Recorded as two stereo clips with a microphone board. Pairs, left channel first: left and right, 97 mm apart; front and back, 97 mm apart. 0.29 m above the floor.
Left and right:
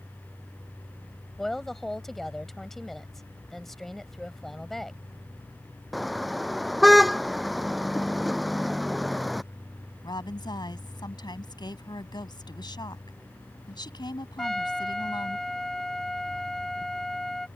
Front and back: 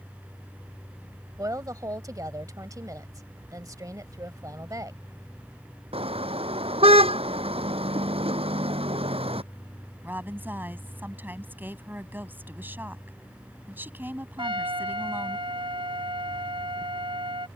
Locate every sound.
1.4 s a woman speaking: 175° left
5.9 s a car horn: straight behind
10.0 s a woman speaking: 115° left
14.4 s a trumpet: 175° left